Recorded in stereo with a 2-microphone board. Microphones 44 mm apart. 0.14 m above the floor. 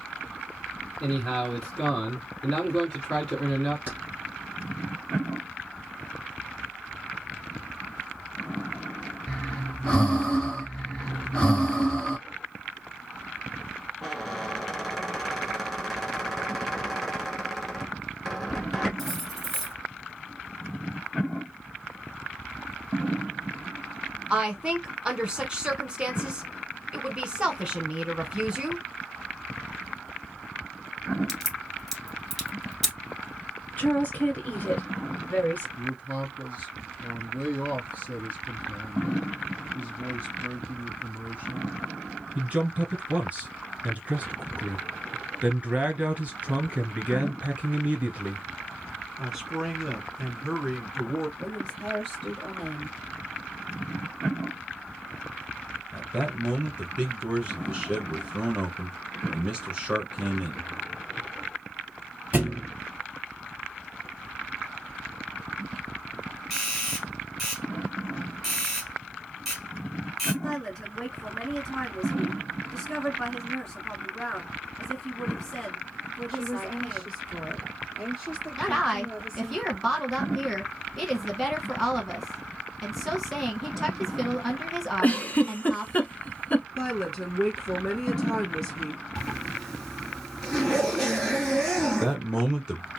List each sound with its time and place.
1.0 s a man speaking: 5° left (ahead or behind), 1.9 m
3.9 s keys jangling: 35° right (ahead or behind), 1.6 m
9.3 s breathing: 15° left (ahead or behind), 1.2 m
14.0 s a squeak: 5° left (ahead or behind), 0.9 m
19.0 s cutlery clinking: centre (ahead or behind), 2.5 m
24.3 s a woman speaking: 20° right (ahead or behind), 1.0 m
31.3 s a crack: centre (ahead or behind), 2.5 m
33.8 s a woman speaking: 35° left (ahead or behind), 1.7 m
35.8 s a man speaking: 30° right (ahead or behind), 3 m
42.4 s a man speaking: 30° right (ahead or behind), 1.5 m
49.2 s a man speaking: 5° right (ahead or behind), 1.0 m
51.4 s a woman speaking: 20° right (ahead or behind), 2 m
55.9 s a man speaking: 20° right (ahead or behind), 1.3 m
62.3 s a thud: 35° right (ahead or behind), 1.2 m
66.5 s a doorbell: 5° right (ahead or behind), 2 m
70.4 s a woman speaking: 15° left (ahead or behind), 1.3 m
76.3 s a woman speaking: 15° right (ahead or behind), 2.5 m
78.6 s a woman speaking: 5° right (ahead or behind), 1.3 m
85.0 s a giggle: 40° left (ahead or behind), 0.7 m
86.8 s a woman speaking: 10° left (ahead or behind), 2 m
89.2 s a zipper: 5° left (ahead or behind), 2.5 m
91.8 s a man speaking: 15° right (ahead or behind), 1.1 m